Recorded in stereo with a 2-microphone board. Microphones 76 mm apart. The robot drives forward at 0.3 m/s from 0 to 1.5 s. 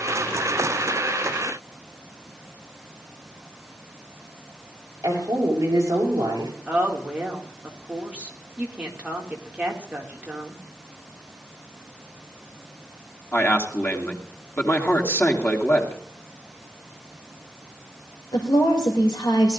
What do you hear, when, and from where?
5.0 s a woman speaking: 45° right (ahead or behind), 6 m
6.7 s a woman speaking: 20° right (ahead or behind), 2.5 m
13.3 s a man speaking: 30° left (ahead or behind), 2 m
18.3 s a woman speaking: 65° left (ahead or behind), 2.5 m